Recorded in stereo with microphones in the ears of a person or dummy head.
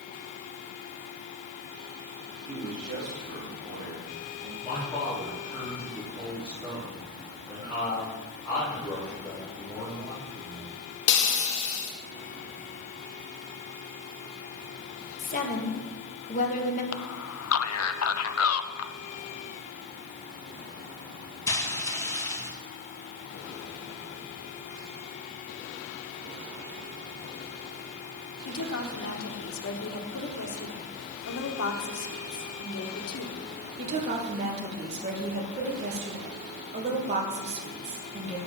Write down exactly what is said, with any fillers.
He was just turned. My father turned to old stone, and I, I'm growing back more and more. Seven. Weather limit. Clear, touch and go. He took off the batteries when he had put it asleep. A little box of sweets. He gave it to me. He took off the mantelpiece where he had put it yesterday. A little box of sweets. And gave it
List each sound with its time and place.
2.5 s a man speaking: 45° right (ahead or behind), 4.5 m; by 4.5 s 50° right (ahead or behind), 3 m
4.6 s a man speaking: 15° left (ahead or behind), 4 m
11.1 s frying: 70° left (ahead or behind), 1.6 m
15.2 s a woman speaking: 40° left (ahead or behind), 1.8 m
16.9 s a man speaking: 85° left, 0.8 m
21.5 s frying: 15° left (ahead or behind), 0.9 m
28.4 s a woman speaking: 75° left (ahead or behind), 1.8 m
33.8 s a woman speaking: 35° right (ahead or behind), 2.5 m